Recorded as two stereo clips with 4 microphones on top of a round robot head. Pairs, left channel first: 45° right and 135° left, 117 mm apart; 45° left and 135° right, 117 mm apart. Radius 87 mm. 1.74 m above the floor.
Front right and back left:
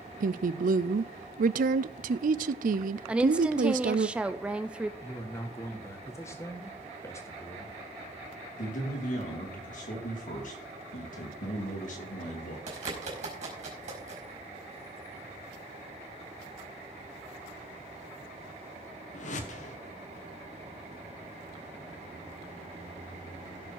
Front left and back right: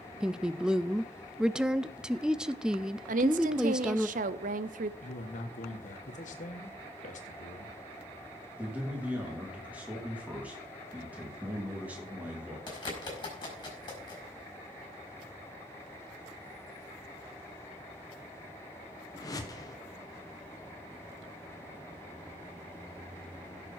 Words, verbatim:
Pinkly Blue returned to each deed. An instantaneous shout rang through. You are not going back with us then? Asked the boy. Then do me the honor to consult me first and take no notice of my involvement.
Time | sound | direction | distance
0.2 | a woman speaking | 140° left | 0.5 m
3.1 | a woman speaking | 145° right | 0.7 m
5.0 | a man speaking | 25° left | 1.8 m
8.6 | a man speaking | 55° right | 3.5 m
12.7 | a bird | 100° left | 4.5 m
19.1 | a whoosh | 15° right | 1.3 m